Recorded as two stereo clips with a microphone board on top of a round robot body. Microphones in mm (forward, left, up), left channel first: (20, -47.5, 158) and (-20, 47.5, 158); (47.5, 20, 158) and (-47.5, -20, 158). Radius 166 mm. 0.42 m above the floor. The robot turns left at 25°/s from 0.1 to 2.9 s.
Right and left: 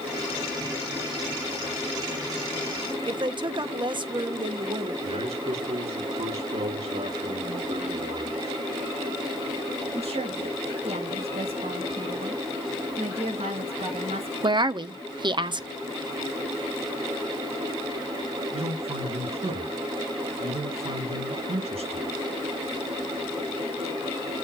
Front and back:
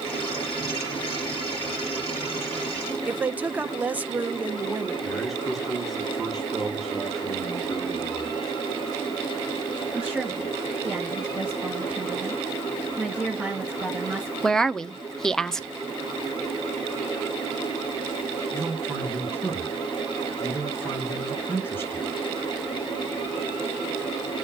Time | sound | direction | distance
3.1 | a woman speaking | 130° left | 1.6 m
5.0 | a man speaking | 110° left | 3.5 m
9.9 | a woman speaking | 120° left | 6 m
14.4 | a woman speaking | 105° left | 1.1 m
18.5 | a man speaking | 90° left | 5 m